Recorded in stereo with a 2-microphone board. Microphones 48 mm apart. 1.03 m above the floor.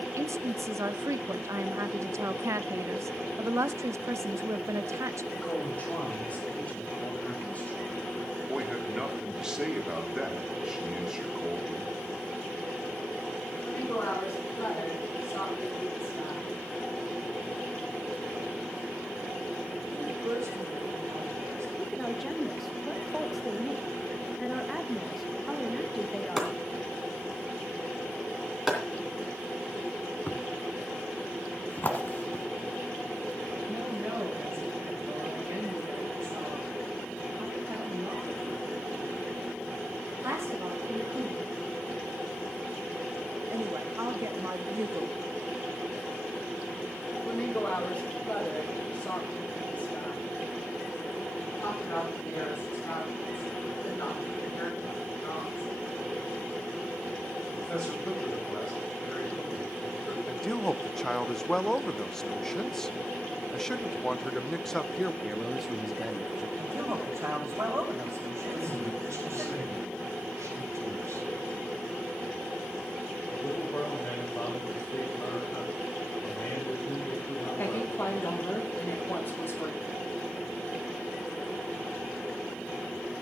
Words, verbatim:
Instances are frequent, I am happy to tell cat haters, of illustrious persons who have been attached. We have nothing to say about that, she answered coldly. Twenty-four hours of clutter softly through the sky. Look at our generals, what faults they make, and our admirals, how inactive they are. Flamingo hours flutter softly through the sky. Talk about the nearest skylights, but not the dirt of the dogs. Professor Cooper request, very quickly. I do hope the child is well over those notions. I shouldn't want her to mix up here. He arose from his bed. I do hope the child is well over those notions. Peggy climbed over and at once whispered,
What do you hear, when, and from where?
0.2 s a woman speaking: 75° right (ahead or behind), 0.5 m
5.3 s a man speaking: 30° left (ahead or behind), 4.5 m
8.5 s a man speaking: 15° right (ahead or behind), 2 m
13.5 s a woman speaking: 35° left (ahead or behind), 8.5 m
19.9 s a woman speaking: 85° right, 3.5 m
21.8 s a woman speaking: centre (ahead or behind), 0.8 m
26.4 s chopping: 10° right (ahead or behind), 3 m
30.3 s a thud: 40° left (ahead or behind), 1.4 m
33.7 s a woman speaking: 65° right (ahead or behind), 3.5 m
40.2 s a woman speaking: 60° right (ahead or behind), 2.5 m
43.5 s a woman speaking: 65° right (ahead or behind), 1.2 m
47.1 s a woman speaking: 30° left (ahead or behind), 1.7 m
51.6 s a woman speaking: 45° left (ahead or behind), 10 m
57.5 s a man speaking: 20° left (ahead or behind), 7 m
60.3 s a man speaking: 10° left (ahead or behind), 0.6 m
65.2 s a man speaking: 5° right (ahead or behind), 0.6 m
66.6 s a man speaking: 70° right (ahead or behind), 6 m
68.5 s a man speaking: 75° right (ahead or behind), 6.5 m
73.3 s a man speaking: 45° left (ahead or behind), 4.5 m
77.6 s a woman speaking: 45° left (ahead or behind), 3 m